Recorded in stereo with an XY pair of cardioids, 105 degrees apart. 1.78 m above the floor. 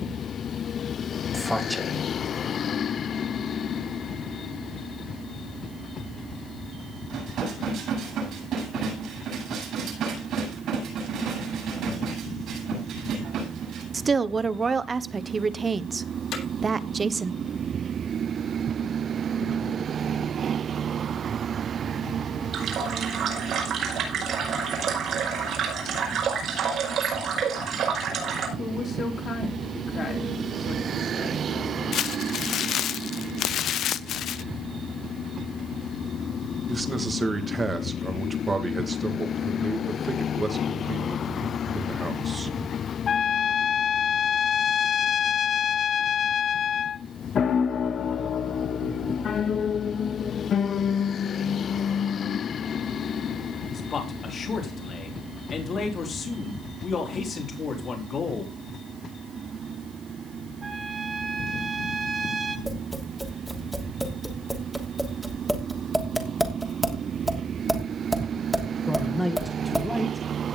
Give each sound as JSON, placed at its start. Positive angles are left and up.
{"t": 1.3, "sound": "a man speaking", "azimuth_deg": 0, "distance_m": 2.5}
{"t": 7.1, "sound": "dishes clattering", "azimuth_deg": -70, "distance_m": 7.5}
{"t": 13.9, "sound": "a woman speaking", "azimuth_deg": -35, "distance_m": 1.0}
{"t": 16.3, "sound": "hammering", "azimuth_deg": 65, "distance_m": 8.5}
{"t": 22.5, "sound": "a running tap", "azimuth_deg": -65, "distance_m": 5.5}
{"t": 28.6, "sound": "a woman speaking", "azimuth_deg": 40, "distance_m": 4.5}
{"t": 31.9, "sound": "crumpling", "azimuth_deg": 65, "distance_m": 0.6}
{"t": 36.7, "sound": "a man speaking", "azimuth_deg": -25, "distance_m": 2.5}
{"t": 43.1, "sound": "a trumpet", "azimuth_deg": 50, "distance_m": 0.5}
{"t": 47.4, "sound": "a piano", "azimuth_deg": 50, "distance_m": 1.1}
{"t": 53.7, "sound": "a man speaking", "azimuth_deg": 45, "distance_m": 4.5}
{"t": 60.6, "sound": "a trumpet", "azimuth_deg": -30, "distance_m": 2.5}
{"t": 62.7, "sound": "tapping", "azimuth_deg": -5, "distance_m": 3.0}
{"t": 68.9, "sound": "a man speaking", "azimuth_deg": 5, "distance_m": 1.8}